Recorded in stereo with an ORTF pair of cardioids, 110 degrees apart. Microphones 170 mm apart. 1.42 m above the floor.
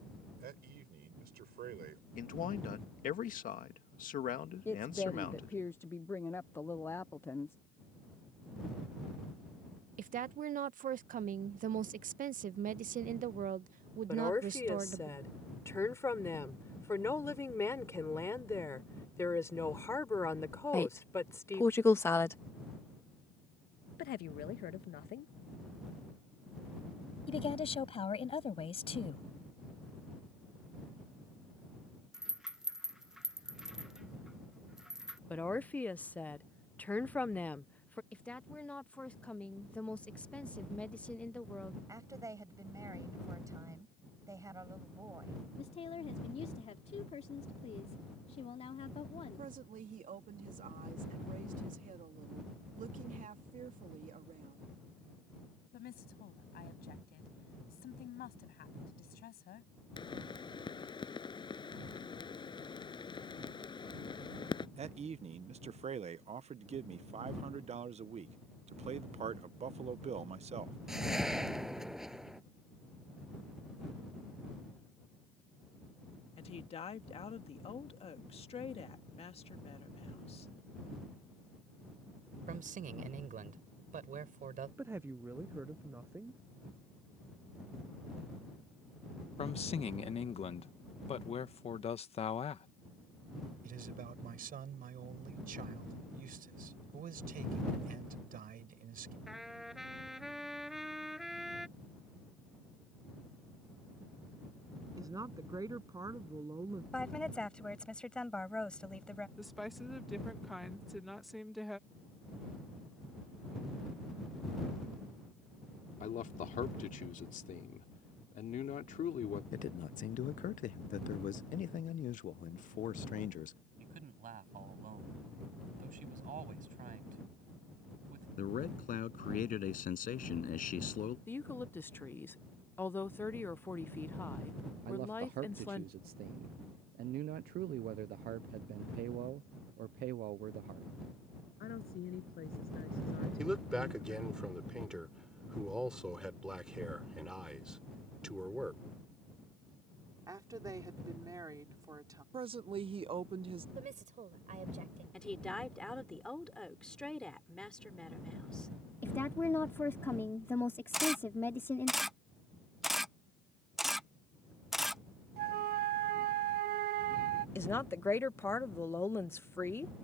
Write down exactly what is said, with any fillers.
That evening, Mister Fraley, entwined on every side, surrounded it's and Betty surmounted. That appears to be bringing up the little Appletons. If that were not forthcoming, the most expensive medicine in the world would but not Orpheus restore the... said, "Turn from them, for no living man can land there. There is no harbor on the coast, Eight. but steep... Portugal salad. But have you really heard of nothing? He began to show power in other ways, too. But Orpheus said, "Turn from them." For if that were not forthcoming, the most expensive medicine in the world... After they had been married for a time, they had a little boy. Miss Taylor has been used to have two persons to please. She will now have but one. Presently he opened his eyes and raised his head a little, looking half fearfully around. But Miss Taylor, I objected. Something must have happened to distress her. That evening, Mister Fraley offered to give me five hundred dollars a week to play the part of Buffalo Bill myself. And he dived out of the old oak straight at Master Meadowmouse. From singing in England, but wherefore doth... But have you really heard of nothing? From singing in England, but wherefore dost thou at? It is about my son, my only child, Eustace, who was taken and died in a scheme. Is not the greater part of the lowland... Five minutes afterwards, Mister Dunbar rose to leave the room. The spices of different kinds did not seem to have... I left the harp to choose its theme, and knew not truly what... It did not seem to occur to him that there was anything unusual in four strangers. He couldn't laugh all alone, though she was always trying to. With the red cloud created a sensation as she slowly... The eucalyptus trees, although thirty or forty feet high, were life and... I left the harp to choose its theme, and knew not truly whether the harp had been Peiwoh, or Peiwoh were the harp. I don't see any place as nice as ours. He looked back again from the painter, who also had black hair and eyes, to her work. After they had been married for a time. Presently he opened his... But Missus Toller, I objected. And he dived out of the old oak straight at Master Meadowmouse. If that were not forthcoming, the most expensive medicine in... Is not the greater part of the lowlands free?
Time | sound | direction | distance
0.4 | a man speaking | 65° right | ?
2.1 | a man speaking | 50° left | ?
4.7 | a woman speaking | 15° left | ?
10.0 | a woman speaking | 55° right | ?
14.1 | a woman speaking | 15° left | ?
20.7 | a woman speaking | 15° left | ?
24.0 | a woman speaking | 65° left | ?
27.3 | a woman speaking | 35° left | ?
32.1 | a rattle | 5° right | ?
35.3 | a woman speaking | 10° left | ?
38.1 | a woman speaking | 5° left | ?
41.9 | a woman speaking | 20° right | ?
45.5 | a woman speaking | 40° left | ?
49.4 | a woman speaking | 50° right | ?
55.7 | a woman speaking | 65° left | ?
60.0 | a pop | 25° left | ?
64.8 | a man speaking | 40° right | ?
70.9 | a whoosh | 5° right | ?
76.4 | a woman speaking | 35° left | ?
82.5 | a man speaking | 50° right | ?
84.8 | a woman speaking | 15° right | ?
89.4 | a man speaking | 35° left | ?
93.6 | a man speaking | 55° right | ?
99.3 | a trumpet | straight ahead | ?
105.0 | a woman speaking | 20° right | ?
106.9 | a woman speaking | 5° left | ?
109.4 | a woman speaking | straight ahead | ?
116.0 | a man speaking | 50° left | ?
119.5 | a man speaking | 50° left | ?
123.8 | a man speaking | 50° right | ?
128.4 | a man speaking | 50° left | ?
131.3 | a woman speaking | 10° left | ?
134.8 | a man speaking | 65° right | ?
141.6 | a woman speaking | 65° left | ?
143.4 | a man speaking | 5° right | ?
150.3 | a woman speaking | 20° right | ?
152.3 | a woman speaking | 30° right | ?
153.8 | a woman speaking | 45° right | ?
155.1 | a woman speaking | 5° left | ?
159.0 | a woman speaking | 15° left | ?
160.9 | a camera shutter | straight ahead | ?
165.4 | a flute | 65° right | ?
167.6 | a woman speaking | 15° left | ?